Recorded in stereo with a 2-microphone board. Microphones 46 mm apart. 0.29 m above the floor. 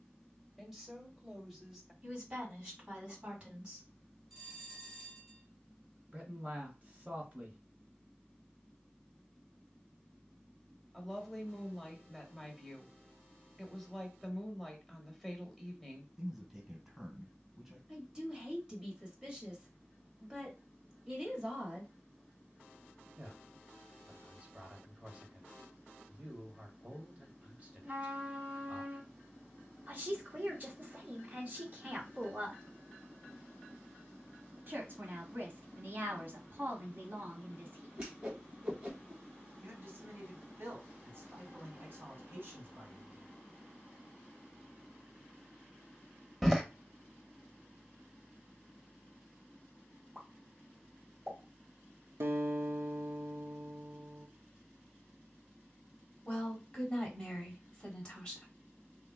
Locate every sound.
0.6 s a woman speaking: 5° right (ahead or behind), 1.3 m
2.0 s a woman speaking: 30° right (ahead or behind), 2 m
4.3 s a bell: 10° right (ahead or behind), 1.7 m
6.1 s a man speaking: 30° right (ahead or behind), 1.4 m
10.9 s a woman speaking: 5° left (ahead or behind), 1.0 m
16.2 s a man speaking: centre (ahead or behind), 1.4 m
17.9 s a woman speaking: 15° right (ahead or behind), 1.4 m
23.2 s a man speaking: 30° right (ahead or behind), 1.4 m
27.8 s a trumpet: 40° right (ahead or behind), 1.2 m
29.9 s a woman speaking: 40° right (ahead or behind), 2.0 m
34.7 s a woman speaking: 50° right (ahead or behind), 1.3 m
38.0 s a whoosh: 25° right (ahead or behind), 1.6 m
39.6 s a man speaking: 55° right (ahead or behind), 2 m
46.4 s a door slam: centre (ahead or behind), 0.6 m
50.1 s a pop: 15° right (ahead or behind), 1.7 m
52.2 s a guitar: 85° right, 0.7 m
56.2 s a woman speaking: 15° left (ahead or behind), 1.5 m